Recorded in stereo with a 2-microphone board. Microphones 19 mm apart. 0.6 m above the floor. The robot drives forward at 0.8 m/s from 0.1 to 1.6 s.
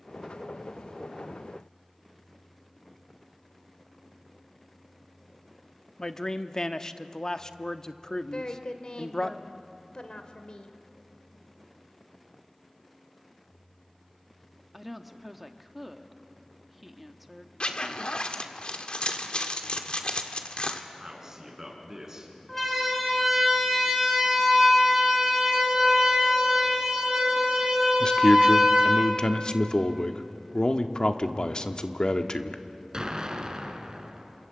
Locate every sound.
6.0 s a man speaking: 35° left (ahead or behind), 0.8 m
8.3 s a woman speaking: 50° left (ahead or behind), 2 m
14.7 s a woman speaking: centre (ahead or behind), 1.2 m
17.6 s a zipper: 55° left (ahead or behind), 1.6 m
21.0 s a man speaking: 20° right (ahead or behind), 6 m
22.5 s a siren: 10° left (ahead or behind), 5.5 m; by 29.0 s 40° right (ahead or behind), 9 m
28.0 s a man speaking: 45° left (ahead or behind), 1.3 m
32.9 s an explosion: 35° right (ahead or behind), 2 m